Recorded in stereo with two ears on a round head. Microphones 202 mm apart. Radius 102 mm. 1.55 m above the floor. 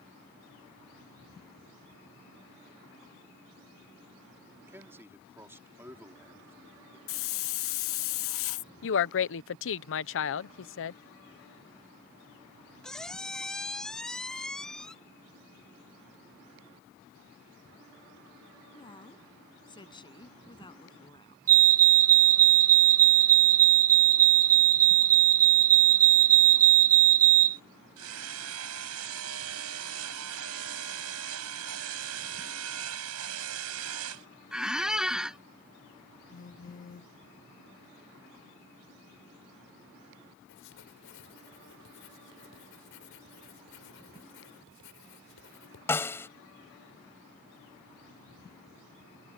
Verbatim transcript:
Kenzie had crossed overland. You are greatly fatigued, my child, he said. Yeah, said she, without looking around.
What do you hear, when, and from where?
4.5 s a man speaking: 10° right (ahead or behind)
7.1 s a hiss: 65° left (ahead or behind)
8.8 s a woman speaking: 60° left (ahead or behind)
12.8 s a squeak: 5° left (ahead or behind)
18.8 s a woman speaking: 20° left (ahead or behind)
21.5 s a fire alarm: 40° right (ahead or behind)
28.0 s hammering: 70° right (ahead or behind)
34.5 s a squeak: 5° right (ahead or behind)
36.3 s a phone buzzing: 35° left (ahead or behind)
40.5 s writing: 60° left (ahead or behind)
45.9 s a snare drum: 10° left (ahead or behind)